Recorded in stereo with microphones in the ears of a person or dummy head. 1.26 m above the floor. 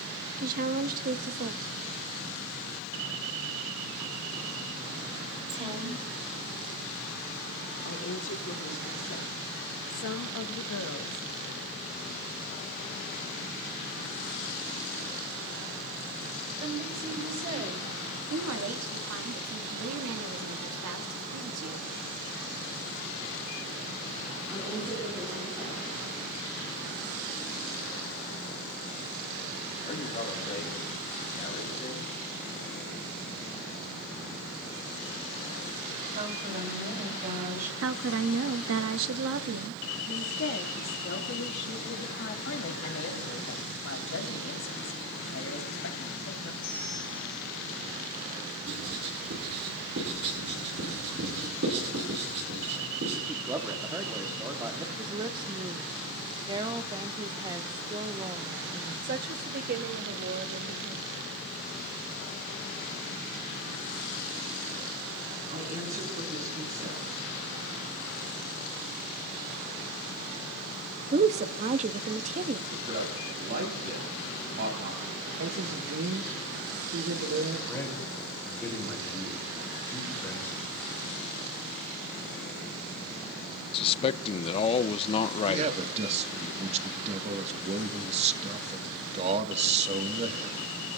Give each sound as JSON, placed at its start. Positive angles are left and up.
{"t": 0.4, "sound": "a woman speaking", "side_deg": -45, "distance_m": 0.8}
{"t": 5.5, "sound": "a woman speaking", "side_deg": -30, "distance_m": 3.0}
{"t": 7.8, "sound": "a woman speaking", "side_deg": 60, "distance_m": 6.5}
{"t": 9.9, "sound": "a woman speaking", "side_deg": 75, "distance_m": 1.1}
{"t": 16.6, "sound": "a woman speaking", "side_deg": -55, "distance_m": 3.5}
{"t": 18.3, "sound": "a woman speaking", "side_deg": -85, "distance_m": 1.9}
{"t": 24.5, "sound": "a woman speaking", "side_deg": -25, "distance_m": 9.5}
{"t": 29.8, "sound": "a man speaking", "side_deg": 45, "distance_m": 4.5}
{"t": 36.1, "sound": "a woman speaking", "side_deg": -45, "distance_m": 3.5}
{"t": 37.8, "sound": "a woman speaking", "side_deg": -65, "distance_m": 1.0}
{"t": 40.1, "sound": "a woman speaking", "side_deg": 55, "distance_m": 1.9}
{"t": 42.5, "sound": "a man speaking", "side_deg": 65, "distance_m": 3.5}
{"t": 46.6, "sound": "a bell", "side_deg": 35, "distance_m": 8.5}
{"t": 48.7, "sound": "writing", "side_deg": -65, "distance_m": 9.5}
{"t": 53.3, "sound": "a man speaking", "side_deg": -15, "distance_m": 1.0}
{"t": 55.0, "sound": "a woman speaking", "side_deg": -20, "distance_m": 0.8}
{"t": 59.0, "sound": "a woman speaking", "side_deg": -55, "distance_m": 1.0}
{"t": 65.5, "sound": "a woman speaking", "side_deg": -40, "distance_m": 8.0}
{"t": 71.1, "sound": "a woman speaking", "side_deg": -35, "distance_m": 0.5}
{"t": 72.7, "sound": "a man speaking", "side_deg": -55, "distance_m": 6.5}
{"t": 75.2, "sound": "a man speaking", "side_deg": -65, "distance_m": 1.8}
{"t": 77.7, "sound": "a man speaking", "side_deg": 5, "distance_m": 6.0}
{"t": 83.7, "sound": "a man speaking", "side_deg": 35, "distance_m": 0.5}
{"t": 85.5, "sound": "a man speaking", "side_deg": -35, "distance_m": 1.4}